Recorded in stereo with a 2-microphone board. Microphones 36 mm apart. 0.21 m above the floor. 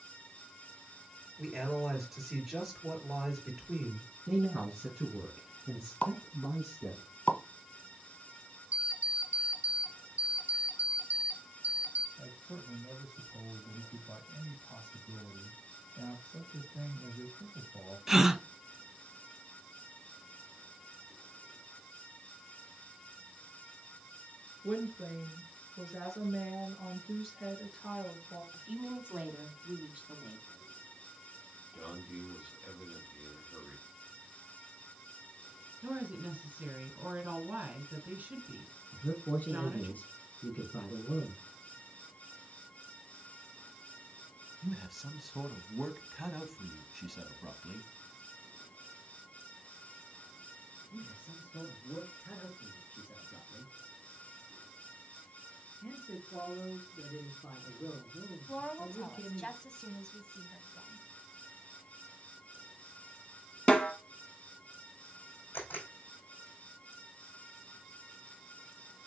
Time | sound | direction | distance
1.4 | a man speaking | 10° right (ahead or behind) | 4.5 m
4.3 | a man speaking | 10° right (ahead or behind) | 2.5 m
6.0 | a pop | 35° left (ahead or behind) | 1.2 m
8.7 | an alarm clock | 45° right (ahead or behind) | 1.2 m
12.2 | a man speaking | 10° right (ahead or behind) | 4.5 m
18.1 | a gasp | 10° right (ahead or behind) | 0.6 m
24.6 | a woman speaking | 5° right (ahead or behind) | 3.5 m
28.5 | a woman speaking | 30° right (ahead or behind) | 1.7 m
31.7 | a man speaking | 30° right (ahead or behind) | 3.5 m
35.8 | a woman speaking | 55° right (ahead or behind) | 1.9 m
38.9 | a man speaking | 55° left (ahead or behind) | 2.5 m
44.6 | a man speaking | centre (ahead or behind) | 1.0 m
50.9 | a man speaking | 50° left (ahead or behind) | 3.5 m
55.8 | a man speaking | 60° left (ahead or behind) | 3.5 m
58.5 | a woman speaking | 25° left (ahead or behind) | 1.1 m
63.7 | a snare drum | 30° left (ahead or behind) | 1.4 m
65.5 | a camera shutter | 70° left (ahead or behind) | 3.5 m